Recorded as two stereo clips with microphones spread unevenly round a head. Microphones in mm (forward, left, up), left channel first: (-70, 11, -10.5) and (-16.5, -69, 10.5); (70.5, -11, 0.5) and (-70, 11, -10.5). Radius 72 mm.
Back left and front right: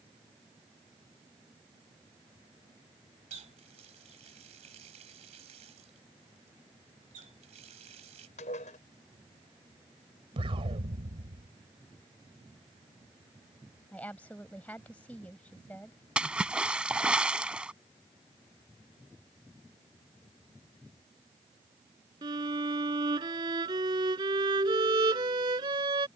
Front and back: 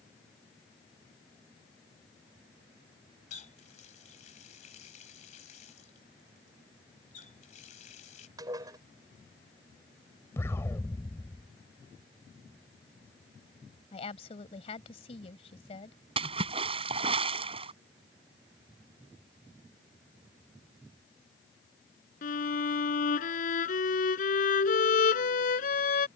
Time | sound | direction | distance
3.3 | a running tap | 50° right | ?
8.4 | dishes clattering | 105° left | ?
10.4 | an explosion | 85° right | ?
13.9 | a woman speaking | 40° left | ?
16.2 | a splash | 135° right | ?
22.2 | a violin | 20° right | ?